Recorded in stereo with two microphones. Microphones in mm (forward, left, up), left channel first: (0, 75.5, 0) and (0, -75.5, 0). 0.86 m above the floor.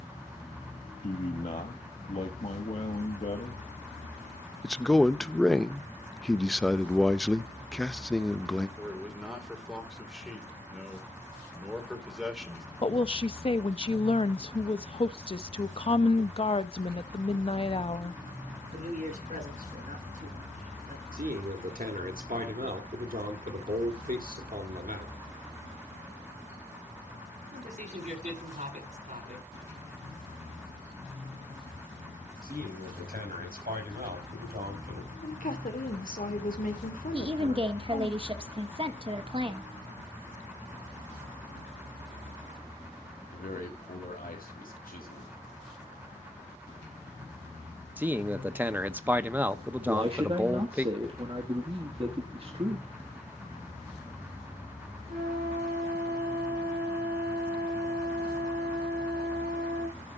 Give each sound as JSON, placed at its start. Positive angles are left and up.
{"t": 1.0, "sound": "a man speaking", "side_deg": 50, "distance_m": 1.3}
{"t": 4.6, "sound": "a man speaking", "side_deg": 5, "distance_m": 0.5}
{"t": 8.8, "sound": "a man speaking", "side_deg": 0, "distance_m": 3.5}
{"t": 12.8, "sound": "a woman speaking", "side_deg": 40, "distance_m": 0.6}
{"t": 18.7, "sound": "a man speaking", "side_deg": -60, "distance_m": 8.5}
{"t": 21.1, "sound": "a man speaking", "side_deg": -70, "distance_m": 1.8}
{"t": 27.5, "sound": "a man speaking", "side_deg": -50, "distance_m": 7.0}
{"t": 32.4, "sound": "a man speaking", "side_deg": -70, "distance_m": 5.5}
{"t": 35.2, "sound": "a woman speaking", "side_deg": 65, "distance_m": 2.5}
{"t": 37.1, "sound": "a woman speaking", "side_deg": -35, "distance_m": 1.1}
{"t": 43.3, "sound": "a man speaking", "side_deg": 65, "distance_m": 2.0}
{"t": 48.0, "sound": "a man speaking", "side_deg": -10, "distance_m": 0.8}
{"t": 49.9, "sound": "a man speaking", "side_deg": -35, "distance_m": 1.4}
{"t": 55.1, "sound": "a flute", "side_deg": -85, "distance_m": 4.0}